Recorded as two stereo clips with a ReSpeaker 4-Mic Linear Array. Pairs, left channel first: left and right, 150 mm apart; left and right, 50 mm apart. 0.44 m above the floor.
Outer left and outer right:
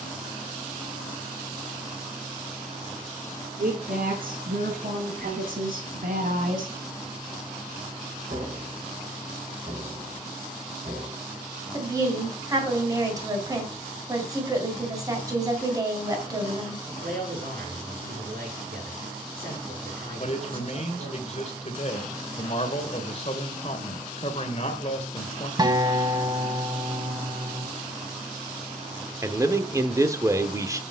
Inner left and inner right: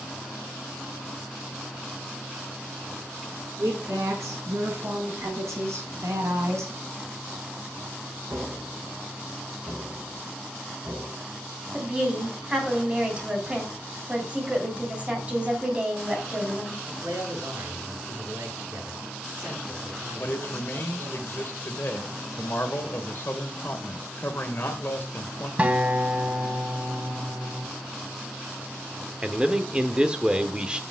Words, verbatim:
Weak backs, uniform tendencies, bad eyes. A beauty, happily married to her prince, went secretly to the statues every day and wept over them. Bad eyes. But it remains and exists today, the marvel of the southern continent, covering not less than twenty. And living in this way, we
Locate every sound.
3.6 s a woman speaking: 75° right (ahead or behind), 5.5 m; by 6.7 s 65° right (ahead or behind), 3 m
8.3 s tapping: 55° right (ahead or behind), 5 m
11.7 s a woman speaking: 25° right (ahead or behind), 3 m
16.9 s a man speaking: 80° right, 5.5 m
20.2 s a man speaking: 45° left (ahead or behind), 1.8 m
25.6 s a guitar: 30° right (ahead or behind), 1.0 m
29.2 s a man speaking: 20° right (ahead or behind), 0.8 m